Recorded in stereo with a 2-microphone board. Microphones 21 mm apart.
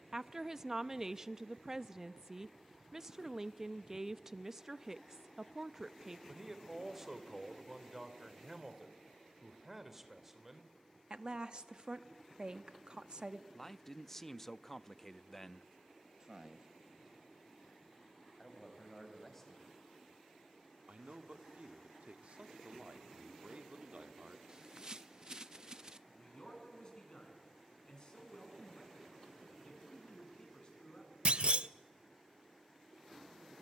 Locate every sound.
0.1 s a woman speaking: 20° right (ahead or behind), 0.7 m
6.3 s a man speaking: 10° right (ahead or behind), 3 m
11.1 s a woman speaking: 40° right (ahead or behind), 1.2 m
13.5 s a man speaking: 20° left (ahead or behind), 0.7 m
16.2 s a man speaking: 25° right (ahead or behind), 1.0 m
18.4 s a man speaking: 20° left (ahead or behind), 5 m
20.9 s a man speaking: 65° right (ahead or behind), 1.7 m
24.5 s a bird: 25° right (ahead or behind), 0.6 m
26.1 s a man speaking: 35° left (ahead or behind), 8.5 m
31.2 s a clunk: 60° right (ahead or behind), 0.7 m